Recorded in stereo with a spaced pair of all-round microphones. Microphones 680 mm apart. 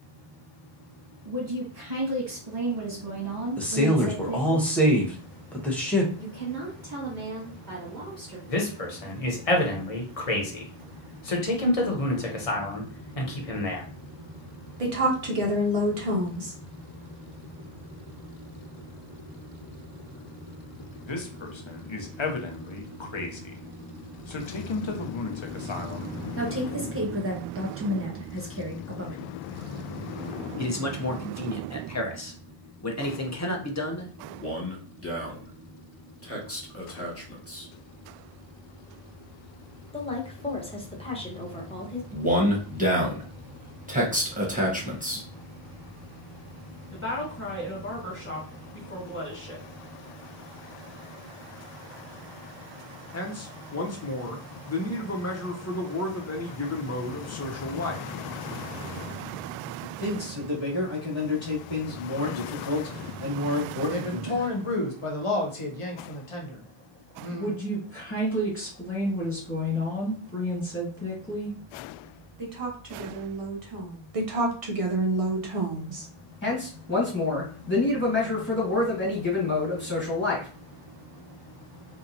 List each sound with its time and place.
1.2 s a woman speaking: 75° right (ahead or behind), 1.4 m
3.6 s a man speaking: centre (ahead or behind), 0.8 m
6.2 s a woman speaking: 30° right (ahead or behind), 1.3 m
8.5 s a man speaking: 60° left (ahead or behind), 0.9 m
14.8 s a woman speaking: 60° right (ahead or behind), 0.7 m
21.0 s a man speaking: 45° left (ahead or behind), 0.6 m
26.4 s a woman speaking: 20° right (ahead or behind), 0.8 m
30.6 s a man speaking: 25° left (ahead or behind), 0.6 m
34.3 s a man speaking: 20° left (ahead or behind), 1.0 m
39.9 s a woman speaking: 10° left (ahead or behind), 0.8 m
42.1 s a man speaking: 10° right (ahead or behind), 0.9 m
46.9 s a woman speaking: 15° left (ahead or behind), 1.4 m
53.1 s a man speaking: 25° left (ahead or behind), 0.5 m
59.8 s a man speaking: 35° left (ahead or behind), 1.1 m
63.9 s a man speaking: 50° left (ahead or behind), 0.8 m
67.3 s a woman speaking: 20° left (ahead or behind), 1.5 m
72.4 s a woman speaking: 30° right (ahead or behind), 1.0 m
74.1 s a woman speaking: 55° right (ahead or behind), 0.7 m
76.4 s a man speaking: 15° left (ahead or behind), 1.3 m